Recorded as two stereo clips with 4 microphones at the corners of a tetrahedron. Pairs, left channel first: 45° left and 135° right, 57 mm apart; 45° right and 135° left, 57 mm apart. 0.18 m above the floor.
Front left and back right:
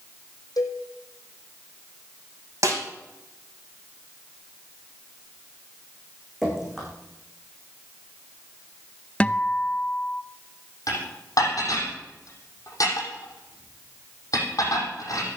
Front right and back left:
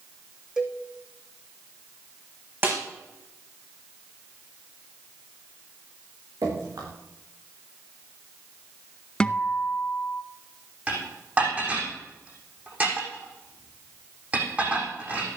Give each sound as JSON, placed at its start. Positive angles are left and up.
{"t": 0.6, "sound": "a cowbell", "azimuth_deg": 55, "distance_m": 3.0}
{"t": 2.6, "sound": "a snare drum", "azimuth_deg": -175, "distance_m": 5.5}
{"t": 6.4, "sound": "dripping", "azimuth_deg": 140, "distance_m": 7.0}
{"t": 9.2, "sound": "a guitar", "azimuth_deg": 5, "distance_m": 0.6}
{"t": 10.9, "sound": "dishes clattering", "azimuth_deg": 70, "distance_m": 6.0}